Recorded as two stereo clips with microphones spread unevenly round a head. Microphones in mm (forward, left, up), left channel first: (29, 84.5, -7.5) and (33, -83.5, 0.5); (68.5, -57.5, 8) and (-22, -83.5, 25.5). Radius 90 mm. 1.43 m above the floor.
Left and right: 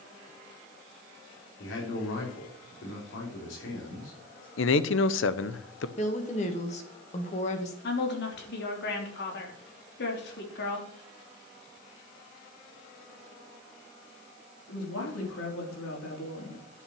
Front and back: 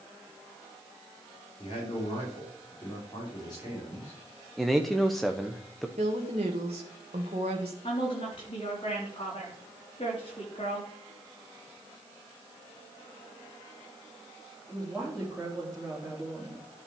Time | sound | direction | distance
1.6 | a man speaking | 85° left | 3.5 m
4.6 | a man speaking | 100° left | 0.8 m
6.0 | a woman speaking | 145° left | 1.8 m
7.8 | a woman speaking | 70° left | 3 m
14.7 | a woman speaking | 110° left | 4 m